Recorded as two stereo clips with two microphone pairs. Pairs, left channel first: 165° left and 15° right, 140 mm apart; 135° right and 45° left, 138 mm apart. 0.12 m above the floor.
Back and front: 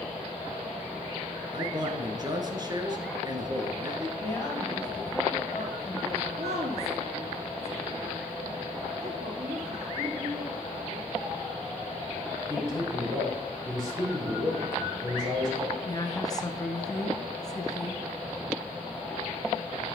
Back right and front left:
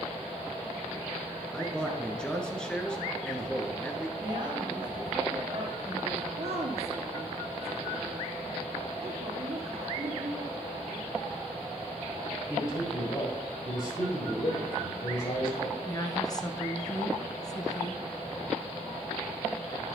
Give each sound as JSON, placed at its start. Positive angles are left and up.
{"t": 1.5, "sound": "a man speaking", "azimuth_deg": -55, "distance_m": 1.3}
{"t": 4.2, "sound": "a woman speaking", "azimuth_deg": 100, "distance_m": 3.0}
{"t": 6.4, "sound": "a woman speaking", "azimuth_deg": 15, "distance_m": 3.0}
{"t": 12.5, "sound": "a man speaking", "azimuth_deg": -75, "distance_m": 4.5}
{"t": 15.8, "sound": "a woman speaking", "azimuth_deg": -160, "distance_m": 1.2}